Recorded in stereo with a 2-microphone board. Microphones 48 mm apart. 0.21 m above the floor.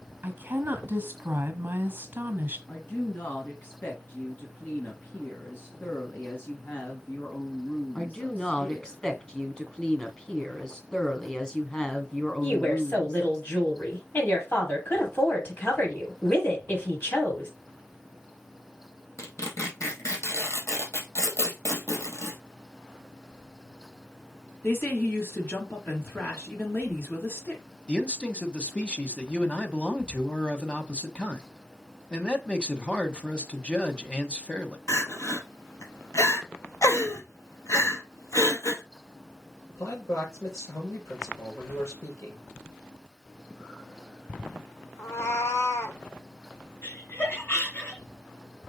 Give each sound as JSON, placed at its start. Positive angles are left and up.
{"t": 0.2, "sound": "a woman speaking", "side_deg": -40, "distance_m": 1.4}
{"t": 2.7, "sound": "a woman speaking", "side_deg": 45, "distance_m": 1.9}
{"t": 8.0, "sound": "a woman speaking", "side_deg": 20, "distance_m": 2.0}
{"t": 12.4, "sound": "a woman speaking", "side_deg": 50, "distance_m": 5.0}
{"t": 19.2, "sound": "tearing paper", "side_deg": 80, "distance_m": 3.5}
{"t": 24.6, "sound": "a woman speaking", "side_deg": 45, "distance_m": 3.0}
{"t": 27.9, "sound": "a man speaking", "side_deg": 25, "distance_m": 1.2}
{"t": 34.9, "sound": "crying", "side_deg": 85, "distance_m": 1.1}
{"t": 39.7, "sound": "a man speaking", "side_deg": 70, "distance_m": 4.5}
{"t": 45.0, "sound": "a cat meowing", "side_deg": 75, "distance_m": 0.9}
{"t": 46.8, "sound": "laughter", "side_deg": 55, "distance_m": 2.5}